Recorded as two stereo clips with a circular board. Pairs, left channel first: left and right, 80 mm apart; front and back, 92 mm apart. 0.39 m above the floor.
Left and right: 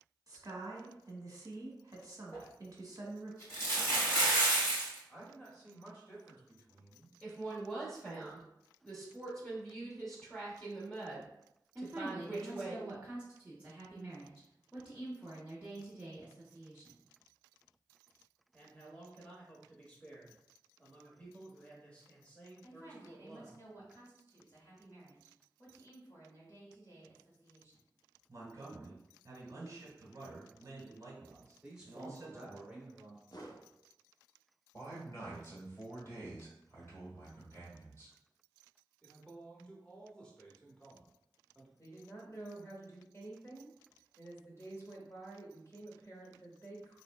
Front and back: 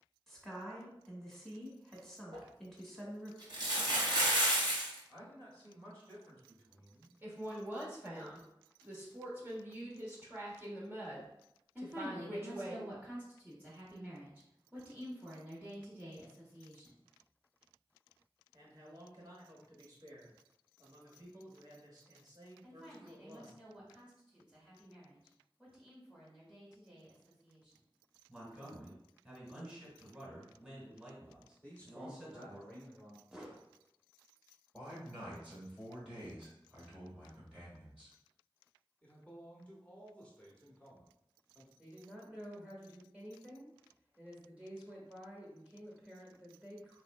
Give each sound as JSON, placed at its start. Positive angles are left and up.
{"t": 0.3, "sound": "a woman speaking", "azimuth_deg": -85, "distance_m": 1.1}
{"t": 2.3, "sound": "crumpling", "azimuth_deg": 145, "distance_m": 1.9}
{"t": 5.1, "sound": "a man speaking", "azimuth_deg": 150, "distance_m": 1.8}
{"t": 7.2, "sound": "a woman speaking", "azimuth_deg": 165, "distance_m": 1.1}
{"t": 11.8, "sound": "a woman speaking", "azimuth_deg": -135, "distance_m": 1.0}
{"t": 18.5, "sound": "a man speaking", "azimuth_deg": 160, "distance_m": 1.1}
{"t": 22.6, "sound": "a woman speaking", "azimuth_deg": 100, "distance_m": 1.5}
{"t": 28.3, "sound": "a man speaking", "azimuth_deg": -105, "distance_m": 1.5}
{"t": 31.6, "sound": "a man speaking", "azimuth_deg": -35, "distance_m": 1.0}
{"t": 33.3, "sound": "a whoosh", "azimuth_deg": 100, "distance_m": 0.6}
{"t": 34.7, "sound": "a man speaking", "azimuth_deg": 110, "distance_m": 1.4}
{"t": 39.0, "sound": "a man speaking", "azimuth_deg": 35, "distance_m": 0.8}
{"t": 41.8, "sound": "a woman speaking", "azimuth_deg": 120, "distance_m": 1.3}